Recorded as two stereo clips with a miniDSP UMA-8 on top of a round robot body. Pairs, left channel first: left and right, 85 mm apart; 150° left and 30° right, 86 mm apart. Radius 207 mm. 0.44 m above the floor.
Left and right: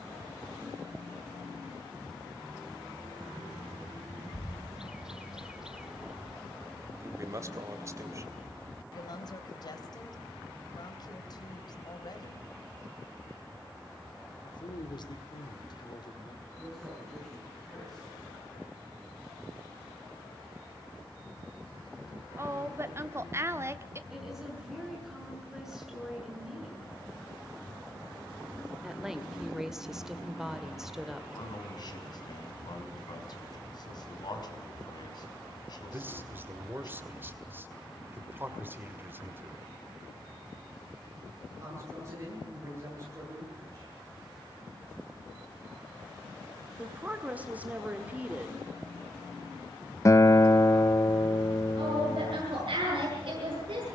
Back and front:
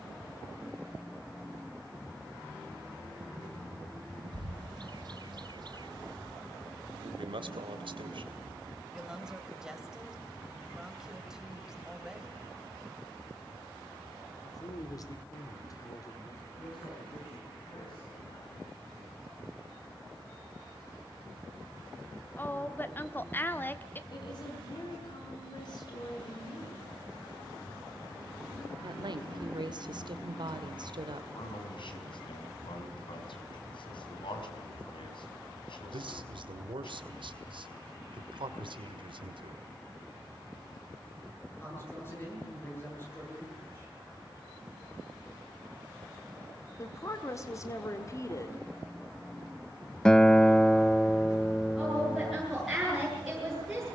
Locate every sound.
4.3 s a bird: 10° right, 0.9 m
6.9 s a man speaking: 35° right, 3 m
8.9 s a woman speaking: 55° left, 3 m
14.4 s a man speaking: 110° left, 2 m
16.5 s a man speaking: 175° left, 6.5 m
22.4 s a woman speaking: 145° right, 1.3 m
24.1 s a woman speaking: 175° right, 7 m
28.8 s a woman speaking: 5° right, 2 m
31.3 s a man speaking: 130° left, 4.5 m
35.9 s a man speaking: 25° right, 2 m
41.6 s a man speaking: 145° right, 9.5 m
46.8 s a woman speaking: 160° right, 1.7 m
50.0 s a guitar: 75° left, 1.0 m
51.8 s a woman speaking: 120° right, 7.5 m